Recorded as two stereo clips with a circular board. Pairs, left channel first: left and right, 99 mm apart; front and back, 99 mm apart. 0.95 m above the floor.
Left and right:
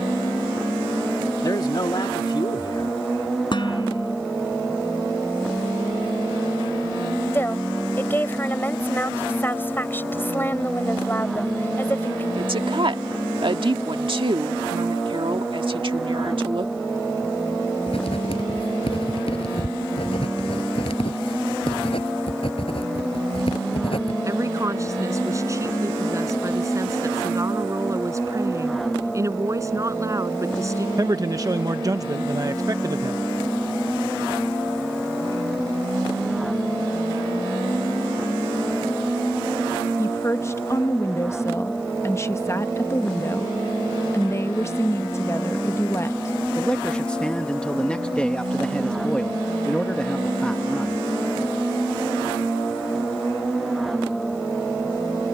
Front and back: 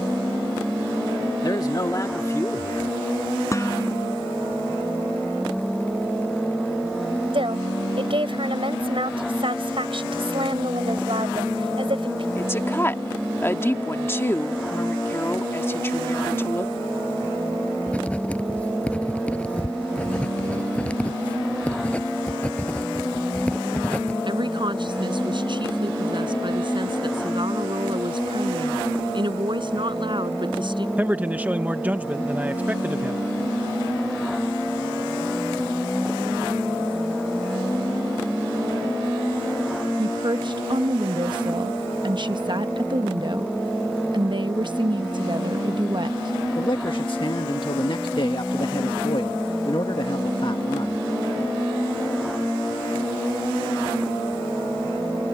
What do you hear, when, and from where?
1.4 s a man speaking: 45° left; by 3.0 s 60° left
3.5 s dishes clattering: 55° left
7.3 s a woman speaking: 160° left
12.3 s a woman speaking: 65° right
17.9 s writing: 75° left
24.2 s a woman speaking: 145° right
31.0 s a man speaking: 115° right
40.0 s a woman speaking: 150° left
46.5 s a man speaking: 15° left